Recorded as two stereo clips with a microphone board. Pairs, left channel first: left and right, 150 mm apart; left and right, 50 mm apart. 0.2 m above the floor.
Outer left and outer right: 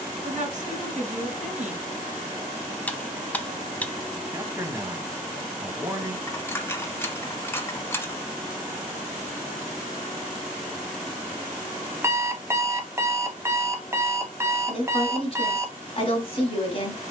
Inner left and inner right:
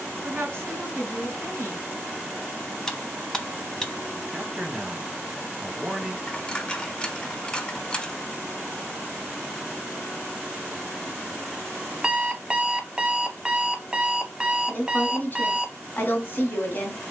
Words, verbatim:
Perhaps we will give you a penny. Chapter nine. A warning. If for ages, I don't see you again.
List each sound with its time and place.
0.2 s a woman speaking: 55° right (ahead or behind), 1.8 m
2.9 s cutlery clinking: 10° left (ahead or behind), 0.7 m
4.3 s a man speaking: 15° right (ahead or behind), 1.1 m
6.3 s a dropped coin: 15° left (ahead or behind), 0.8 m
12.0 s an alarm clock: 15° right (ahead or behind), 0.7 m
14.7 s a woman speaking: 40° left (ahead or behind), 2 m